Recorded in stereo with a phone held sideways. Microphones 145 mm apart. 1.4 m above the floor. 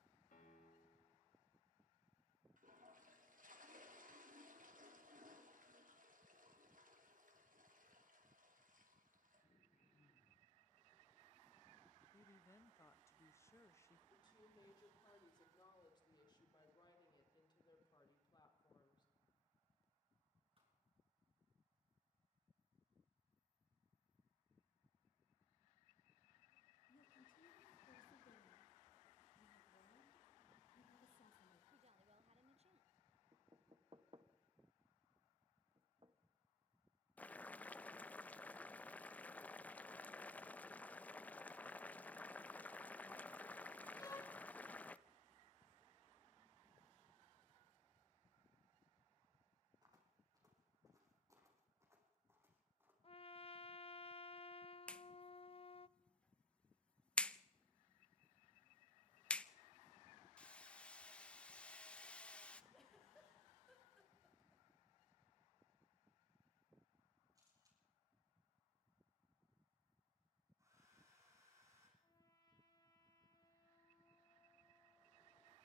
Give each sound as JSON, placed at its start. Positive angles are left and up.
{"t": 0.3, "sound": "a piano", "side_deg": 80, "distance_m": 4.0}
{"t": 2.6, "sound": "a toilet flushing", "side_deg": -75, "distance_m": 2.5}
{"t": 9.4, "sound": "throat clearing", "side_deg": 70, "distance_m": 5.5}
{"t": 12.1, "sound": "a woman speaking", "side_deg": 20, "distance_m": 0.6}
{"t": 14.1, "sound": "a woman speaking", "side_deg": 30, "distance_m": 4.5}
{"t": 20.6, "sound": "a thud", "side_deg": -40, "distance_m": 6.5}
{"t": 26.9, "sound": "a woman speaking", "side_deg": 85, "distance_m": 2.0}
{"t": 31.7, "sound": "a woman speaking", "side_deg": -50, "distance_m": 0.7}
{"t": 33.3, "sound": "knocking", "side_deg": -40, "distance_m": 1.0}
{"t": 37.2, "sound": "boiling", "side_deg": 10, "distance_m": 0.6}
{"t": 44.0, "sound": "a violin", "side_deg": 25, "distance_m": 1.0}
{"t": 49.8, "sound": "footsteps", "side_deg": -30, "distance_m": 5.5}
{"t": 53.0, "sound": "a trumpet", "side_deg": 45, "distance_m": 0.6}
{"t": 54.9, "sound": "a clap", "side_deg": 10, "distance_m": 0.7}
{"t": 60.4, "sound": "hammering", "side_deg": 5, "distance_m": 1.0}
{"t": 62.7, "sound": "a giggle", "side_deg": 0, "distance_m": 3.0}
{"t": 67.3, "sound": "a camera shutter", "side_deg": -25, "distance_m": 6.5}
{"t": 70.6, "sound": "a hair dryer", "side_deg": -20, "distance_m": 9.5}
{"t": 72.0, "sound": "a trumpet", "side_deg": 30, "distance_m": 4.5}